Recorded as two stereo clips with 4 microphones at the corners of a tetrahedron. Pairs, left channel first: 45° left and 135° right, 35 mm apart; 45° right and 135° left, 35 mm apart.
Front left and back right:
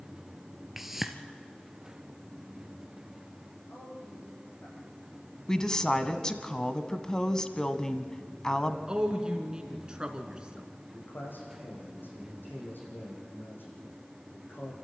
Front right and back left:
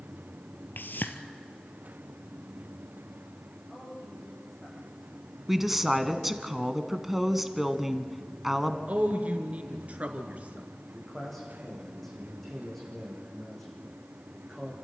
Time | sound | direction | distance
0.8 | a whoosh | 55° right | 1.2 m
3.7 | a woman speaking | 40° left | 9 m
5.5 | a woman speaking | 70° left | 1.1 m
8.9 | a woman speaking | 165° left | 1.9 m
10.9 | a man speaking | 40° left | 7 m